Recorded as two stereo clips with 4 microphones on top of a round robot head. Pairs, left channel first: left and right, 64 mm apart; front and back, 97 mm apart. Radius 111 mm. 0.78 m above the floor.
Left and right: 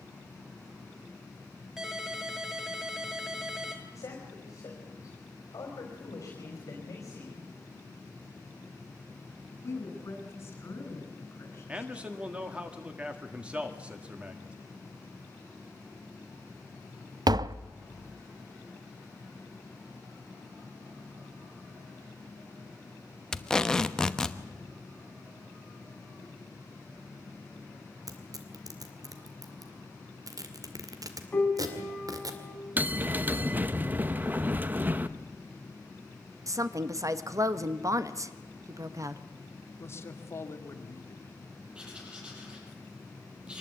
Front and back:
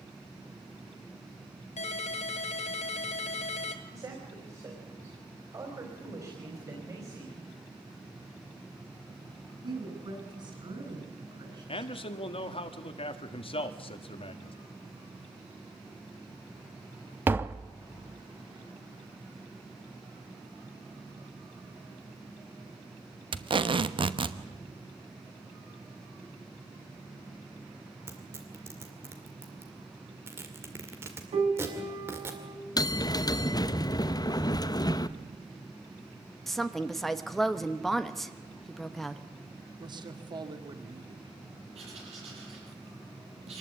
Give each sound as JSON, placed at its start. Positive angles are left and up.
{"t": 1.8, "sound": "a ringtone", "azimuth_deg": -5, "distance_m": 1.3}
{"t": 3.9, "sound": "a man speaking", "azimuth_deg": 125, "distance_m": 4.5}
{"t": 9.6, "sound": "a woman speaking", "azimuth_deg": 140, "distance_m": 9.0}
{"t": 11.7, "sound": "a man speaking", "azimuth_deg": -20, "distance_m": 1.8}
{"t": 17.3, "sound": "tapping", "azimuth_deg": -110, "distance_m": 0.5}
{"t": 23.3, "sound": "tape being pulled", "azimuth_deg": 170, "distance_m": 1.2}
{"t": 28.1, "sound": "tearing paper", "azimuth_deg": -115, "distance_m": 2.0}
{"t": 31.3, "sound": "a piano", "azimuth_deg": 160, "distance_m": 4.5}
{"t": 32.8, "sound": "a bell", "azimuth_deg": -35, "distance_m": 0.9}
{"t": 36.5, "sound": "a woman speaking", "azimuth_deg": -90, "distance_m": 1.2}
{"t": 39.8, "sound": "a man speaking", "azimuth_deg": 140, "distance_m": 1.9}
{"t": 41.7, "sound": "writing", "azimuth_deg": -165, "distance_m": 8.0}